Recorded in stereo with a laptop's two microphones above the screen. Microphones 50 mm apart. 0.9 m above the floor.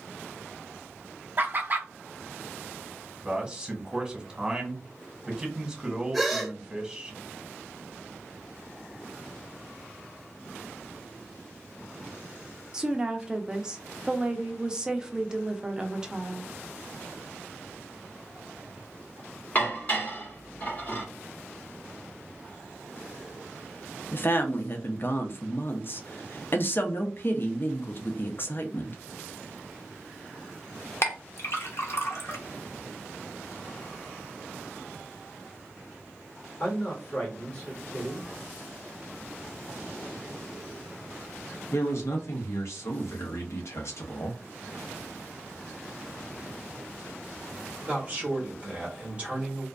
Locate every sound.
1.4 s laughter: 40° right (ahead or behind), 0.7 m
3.2 s a man speaking: 10° right (ahead or behind), 1.0 m
6.1 s a gasp: centre (ahead or behind), 0.8 m
12.7 s a woman speaking: 15° right (ahead or behind), 0.5 m
19.6 s dishes clattering: 35° left (ahead or behind), 1.1 m
24.1 s a woman speaking: 45° left (ahead or behind), 0.5 m
31.0 s a clink: 55° left (ahead or behind), 0.7 m
36.6 s a man speaking: 20° left (ahead or behind), 1.2 m
41.7 s a man speaking: 65° left (ahead or behind), 0.7 m
47.9 s a man speaking: 25° right (ahead or behind), 1.1 m